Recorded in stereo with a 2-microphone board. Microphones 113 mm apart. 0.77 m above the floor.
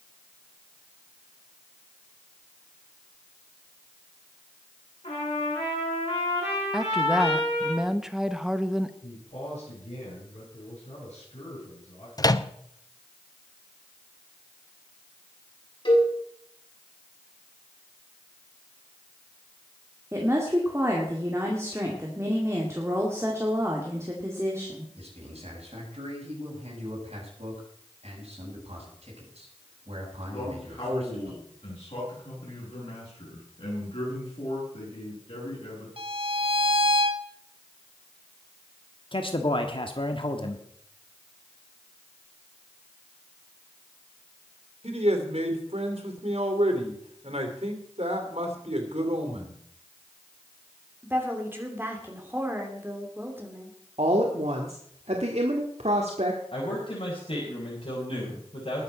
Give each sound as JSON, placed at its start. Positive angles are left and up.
{"t": 5.0, "sound": "a trumpet", "side_deg": 65, "distance_m": 9.5}
{"t": 6.7, "sound": "a woman speaking", "side_deg": -5, "distance_m": 0.8}
{"t": 9.0, "sound": "a man speaking", "side_deg": 85, "distance_m": 9.5}
{"t": 12.2, "sound": "a microwave", "side_deg": 35, "distance_m": 0.6}
{"t": 15.8, "sound": "a cowbell", "side_deg": 45, "distance_m": 5.0}
{"t": 20.1, "sound": "a woman speaking", "side_deg": -25, "distance_m": 2.0}
{"t": 25.0, "sound": "a man speaking", "side_deg": -65, "distance_m": 6.0}
{"t": 30.3, "sound": "a man speaking", "side_deg": 60, "distance_m": 9.0}
{"t": 36.0, "sound": "a violin", "side_deg": -55, "distance_m": 1.2}
{"t": 39.1, "sound": "a man speaking", "side_deg": 50, "distance_m": 1.2}
{"t": 44.8, "sound": "a man speaking", "side_deg": -70, "distance_m": 3.0}
{"t": 51.0, "sound": "a woman speaking", "side_deg": -20, "distance_m": 3.0}
{"t": 54.0, "sound": "a woman speaking", "side_deg": -70, "distance_m": 1.5}
{"t": 56.5, "sound": "a man speaking", "side_deg": 55, "distance_m": 4.0}